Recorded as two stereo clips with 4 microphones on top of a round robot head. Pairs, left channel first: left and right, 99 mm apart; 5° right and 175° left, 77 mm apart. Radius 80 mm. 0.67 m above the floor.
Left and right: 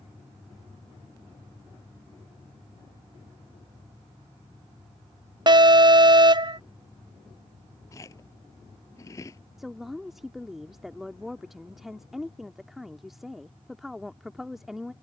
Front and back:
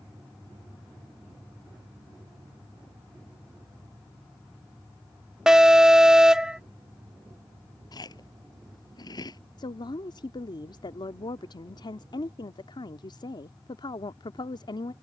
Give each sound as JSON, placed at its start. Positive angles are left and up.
{"t": 5.5, "sound": "an alarm", "azimuth_deg": -105}
{"t": 7.9, "sound": "chewing", "azimuth_deg": 25}
{"t": 9.6, "sound": "a woman speaking", "azimuth_deg": -5}